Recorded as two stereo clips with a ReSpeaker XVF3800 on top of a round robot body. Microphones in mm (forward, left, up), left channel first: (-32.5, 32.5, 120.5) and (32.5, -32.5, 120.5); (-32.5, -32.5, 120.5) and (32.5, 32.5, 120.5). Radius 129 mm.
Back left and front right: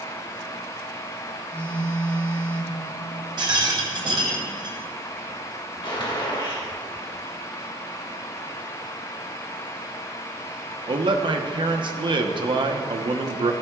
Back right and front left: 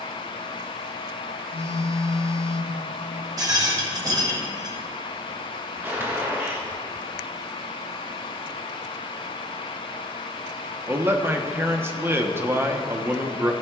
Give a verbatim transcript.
Oh, let my parents live till I, a woman grow.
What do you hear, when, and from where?
1.5 s a phone buzzing: 155° right, 1.6 m
3.4 s a rattle: 5° right, 1.2 m
5.8 s a gunshot: 110° left, 2 m
10.9 s a man speaking: 20° right, 1.1 m